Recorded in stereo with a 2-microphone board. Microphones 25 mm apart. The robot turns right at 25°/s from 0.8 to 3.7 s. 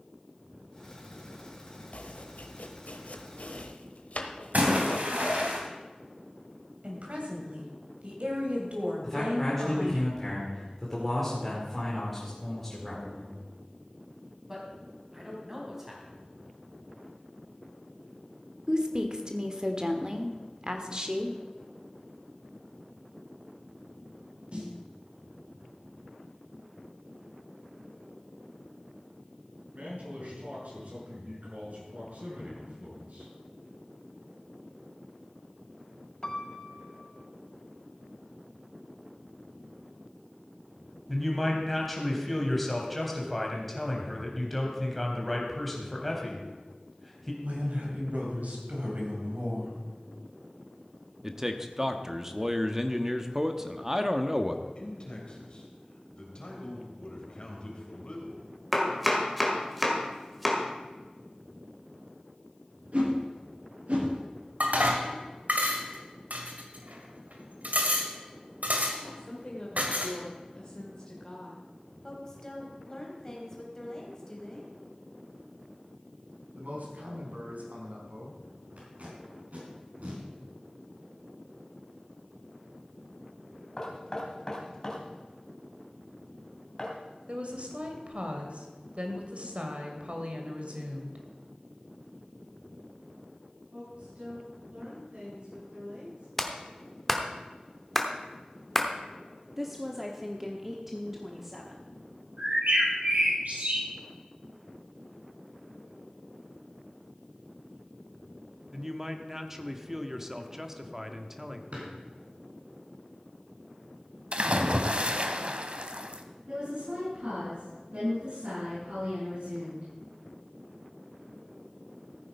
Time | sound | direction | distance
1.9 | chopping | 70° left (ahead or behind) | 1.0 m
4.5 | a splash | 80° right | 2.5 m
6.8 | a woman speaking | 60° right (ahead or behind) | 3.5 m
9.0 | a man speaking | 5° left (ahead or behind) | 2.5 m
14.5 | a man speaking | 20° right (ahead or behind) | 3.5 m
18.7 | a woman speaking | 35° right (ahead or behind) | 1.4 m
24.5 | a snare drum | 45° right (ahead or behind) | 2.5 m
29.7 | a man speaking | 80° right | 6.5 m
36.2 | a piano | 25° left (ahead or behind) | 1.3 m
41.1 | a man speaking | centre (ahead or behind) | 3 m
47.4 | a man speaking | 70° right (ahead or behind) | 4.5 m
51.2 | a man speaking | 15° right (ahead or behind) | 0.9 m
54.8 | a man speaking | 40° left (ahead or behind) | 3.5 m
58.7 | chopping | centre (ahead or behind) | 1.9 m
62.9 | a whoosh | 65° right (ahead or behind) | 7 m
64.6 | dishes clattering | 80° right | 1.7 m
69.2 | a woman speaking | 35° left (ahead or behind) | 1.9 m
72.0 | a woman speaking | 25° left (ahead or behind) | 3.5 m
76.5 | a man speaking | 80° right | 4 m
78.8 | tape being pulled | 65° right (ahead or behind) | 4 m
83.8 | knocking | 20° left (ahead or behind) | 3 m
87.3 | a woman speaking | 55° right (ahead or behind) | 2.5 m
93.7 | a woman speaking | 75° right (ahead or behind) | 6 m
96.4 | a clap | 10° left (ahead or behind) | 1.2 m
99.6 | a woman speaking | 10° right (ahead or behind) | 1.0 m
102.4 | a bird | 80° right | 6 m
108.7 | a man speaking | 15° right (ahead or behind) | 1.1 m
111.7 | a drawer | 65° right (ahead or behind) | 4.5 m
114.3 | a splash | 50° right (ahead or behind) | 0.9 m
116.5 | a woman speaking | 65° right (ahead or behind) | 6.5 m